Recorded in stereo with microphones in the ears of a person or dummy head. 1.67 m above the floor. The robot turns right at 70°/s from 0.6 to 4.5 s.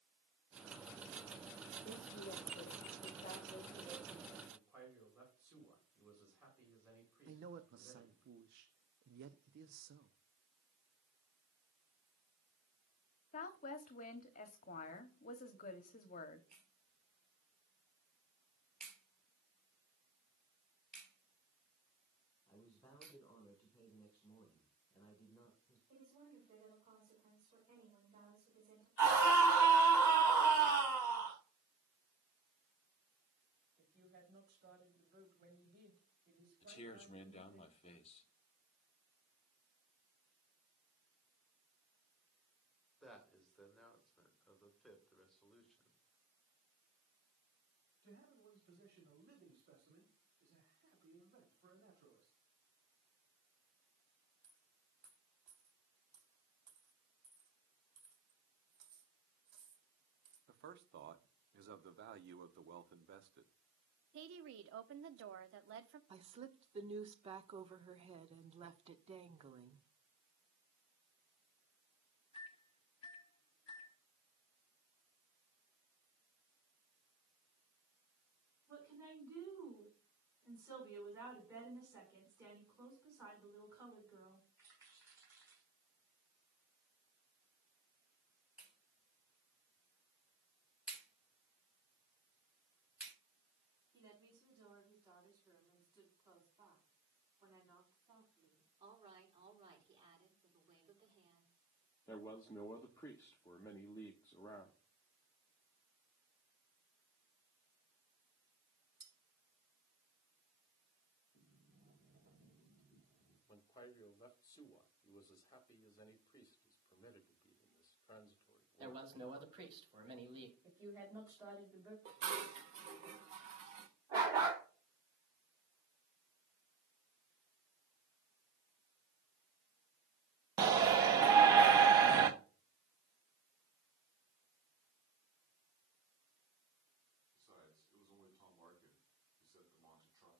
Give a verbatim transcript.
If he entered without regulating. Inquirer left Suwa. He was as happy as any priest. I know it must sound foolish, and yet it is so. Southwest Wind, Esquire, was as good as his word. I was bound in honor to pay the next morning, and I did not. It is wonderfully little consequence for anyone vows to visit. If you had not started the boat when you did, it is. The tears ran down my face. That is the announcement of the fifth resolution. To have in one's possession a living specimen is a happy event for a naturalist. The first thought is of the value of the wealth invested. Katie Reed opened the door that led from... I slipped the noose back over her head and left it dangling. What can I do? And Sylvia was out of bed in a second, standing close beside the little colored girl. He led me to the door of his daughter's room and stood close by. When I knocked softly, "All right, all right," he added with a wave of the hand. There was no other priest for many leagues around. When Quiriel left Suwa, he was as happy as any priest is permitted to be in this transitory world. There was no other priest for many leagues. If you had not started the book... Besides, it was only Tom Larkin who set the monster truck.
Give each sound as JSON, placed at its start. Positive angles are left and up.
{"t": 1.9, "sound": "a woman speaking", "azimuth_deg": 45, "distance_m": 2.0}
{"t": 4.5, "sound": "a man speaking", "side_deg": -10, "distance_m": 5.5}
{"t": 7.3, "sound": "a man speaking", "side_deg": -55, "distance_m": 0.7}
{"t": 13.3, "sound": "a woman speaking", "side_deg": 45, "distance_m": 1.1}
{"t": 16.5, "sound": "a clap", "side_deg": 5, "distance_m": 4.5}
{"t": 22.5, "sound": "a man speaking", "side_deg": 20, "distance_m": 1.8}
{"t": 25.9, "sound": "a woman speaking", "side_deg": -45, "distance_m": 5.5}
{"t": 29.0, "sound": "a scream", "side_deg": -15, "distance_m": 5.5}
{"t": 33.8, "sound": "a woman speaking", "side_deg": -55, "distance_m": 4.0}
{"t": 36.6, "sound": "a man speaking", "side_deg": 35, "distance_m": 1.3}
{"t": 43.0, "sound": "a man speaking", "side_deg": 0, "distance_m": 1.8}
{"t": 48.0, "sound": "a man speaking", "side_deg": -55, "distance_m": 3.5}
{"t": 54.4, "sound": "a dropped coin", "side_deg": -60, "distance_m": 3.0}
{"t": 60.5, "sound": "a man speaking", "side_deg": -60, "distance_m": 0.9}
{"t": 64.2, "sound": "a woman speaking", "side_deg": -70, "distance_m": 0.9}
{"t": 66.1, "sound": "a woman speaking", "side_deg": -35, "distance_m": 0.8}
{"t": 72.3, "sound": "a microwave", "side_deg": 25, "distance_m": 0.9}
{"t": 78.7, "sound": "a woman speaking", "side_deg": -15, "distance_m": 6.0}
{"t": 84.6, "sound": "a rattle", "side_deg": -15, "distance_m": 6.0}
{"t": 88.6, "sound": "a clap", "side_deg": -5, "distance_m": 4.5}
{"t": 93.9, "sound": "a woman speaking", "side_deg": -20, "distance_m": 5.0}
{"t": 98.8, "sound": "a woman speaking", "side_deg": -30, "distance_m": 5.5}
{"t": 102.1, "sound": "a man speaking", "side_deg": 15, "distance_m": 1.4}
{"t": 109.0, "sound": "cutlery clinking", "side_deg": -25, "distance_m": 3.5}
{"t": 111.3, "sound": "a sliding door", "side_deg": -45, "distance_m": 4.0}
{"t": 113.5, "sound": "a man speaking", "side_deg": 20, "distance_m": 1.8}
{"t": 118.8, "sound": "a man speaking", "side_deg": -30, "distance_m": 3.0}
{"t": 120.6, "sound": "a woman speaking", "side_deg": -10, "distance_m": 5.0}
{"t": 122.0, "sound": "dishes clattering", "side_deg": -40, "distance_m": 1.1}
{"t": 124.1, "sound": "a dog barking", "side_deg": -25, "distance_m": 1.6}
{"t": 130.6, "sound": "a shout", "side_deg": -20, "distance_m": 0.9}
{"t": 137.3, "sound": "a man speaking", "side_deg": -20, "distance_m": 5.0}